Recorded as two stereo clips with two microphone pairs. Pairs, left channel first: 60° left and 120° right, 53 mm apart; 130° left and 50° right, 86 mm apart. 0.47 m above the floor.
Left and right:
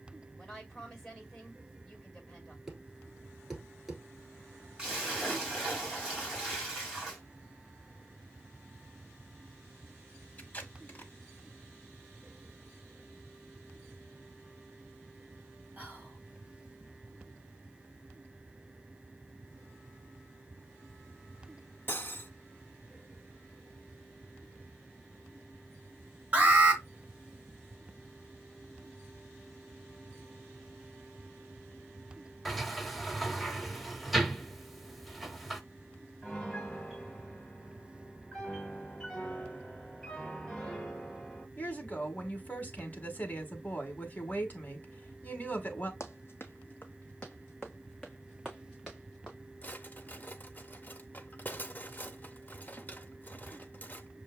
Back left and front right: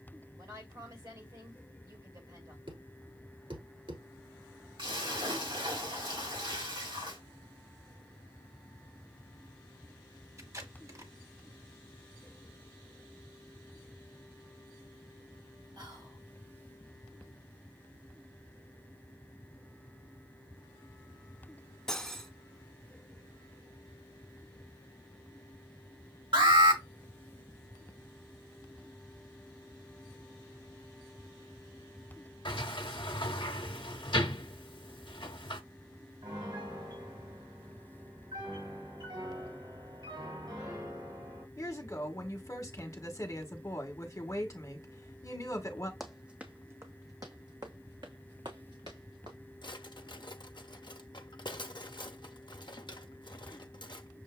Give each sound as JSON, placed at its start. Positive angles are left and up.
{"t": 0.3, "sound": "a woman speaking", "azimuth_deg": -20, "distance_m": 2.0}
{"t": 2.7, "sound": "a thud", "azimuth_deg": -40, "distance_m": 1.1}
{"t": 4.8, "sound": "a splash", "azimuth_deg": -45, "distance_m": 3.0}
{"t": 10.4, "sound": "tape being pulled", "azimuth_deg": 0, "distance_m": 1.1}
{"t": 15.8, "sound": "whispering", "azimuth_deg": -65, "distance_m": 3.5}
{"t": 21.9, "sound": "cutlery clinking", "azimuth_deg": 50, "distance_m": 0.6}
{"t": 26.3, "sound": "an alarm", "azimuth_deg": -60, "distance_m": 1.4}
{"t": 32.5, "sound": "a sliding door", "azimuth_deg": 150, "distance_m": 0.7}
{"t": 36.2, "sound": "a piano", "azimuth_deg": -25, "distance_m": 2.5}
{"t": 41.6, "sound": "a woman speaking", "azimuth_deg": 100, "distance_m": 1.1}
{"t": 46.0, "sound": "running footsteps", "azimuth_deg": 40, "distance_m": 0.9}
{"t": 49.6, "sound": "a drawer", "azimuth_deg": 110, "distance_m": 0.5}